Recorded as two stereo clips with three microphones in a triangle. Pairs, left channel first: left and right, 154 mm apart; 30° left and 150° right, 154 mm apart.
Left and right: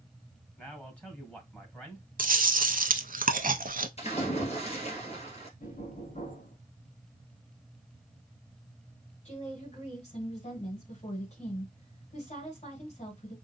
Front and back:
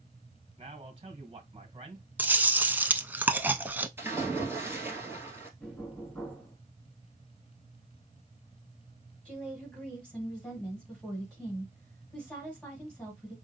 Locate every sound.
0.6 s a man speaking: 165° left, 2.5 m
2.2 s chewing: 70° right, 0.5 m
4.0 s a splash: 135° left, 1.9 m
5.6 s knocking: 110° left, 2.5 m
9.2 s a woman speaking: 110° left, 2 m